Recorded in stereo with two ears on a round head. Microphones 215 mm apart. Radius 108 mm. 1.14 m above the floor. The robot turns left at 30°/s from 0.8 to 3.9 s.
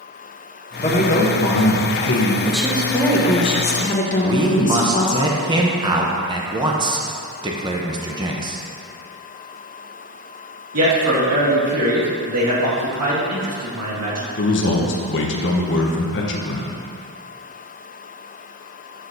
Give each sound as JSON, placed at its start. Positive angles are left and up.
{"t": 0.8, "sound": "a man speaking", "azimuth_deg": 155, "distance_m": 0.9}
{"t": 2.5, "sound": "a woman speaking", "azimuth_deg": -175, "distance_m": 1.0}
{"t": 4.2, "sound": "a man speaking", "side_deg": -20, "distance_m": 0.7}
{"t": 10.7, "sound": "a man speaking", "side_deg": -70, "distance_m": 1.9}
{"t": 14.4, "sound": "a man speaking", "side_deg": 50, "distance_m": 0.9}